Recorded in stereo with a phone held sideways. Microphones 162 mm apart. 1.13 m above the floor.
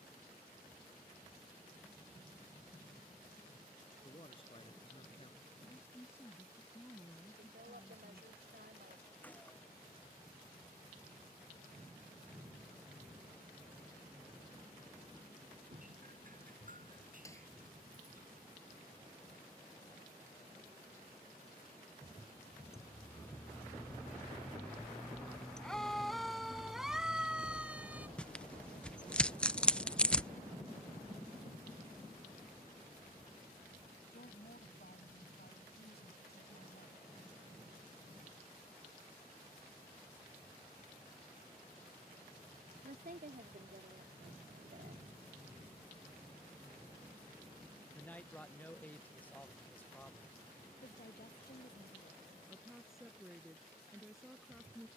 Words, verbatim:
The water's fine. There's nothing else. I think I have been better there. The night brought no aid to solving this problem. His digestion was impaired. Our paths separated, and I saw Kraft move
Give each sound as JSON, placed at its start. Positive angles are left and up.
{"t": 4.0, "sound": "a man speaking", "side_deg": 35}
{"t": 5.6, "sound": "a woman speaking", "side_deg": 15}
{"t": 7.3, "sound": "a woman speaking", "side_deg": -80}
{"t": 9.2, "sound": "a gunshot", "side_deg": 10}
{"t": 15.7, "sound": "dripping", "side_deg": -60}
{"t": 17.2, "sound": "a snare drum", "side_deg": 20}
{"t": 22.7, "sound": "a siren", "side_deg": 15}
{"t": 28.2, "sound": "tearing paper", "side_deg": 5}
{"t": 34.1, "sound": "a woman speaking", "side_deg": 75}
{"t": 42.8, "sound": "a woman speaking", "side_deg": -80}
{"t": 47.9, "sound": "a man speaking", "side_deg": 10}
{"t": 50.8, "sound": "a woman speaking", "side_deg": 75}
{"t": 52.5, "sound": "a woman speaking", "side_deg": 0}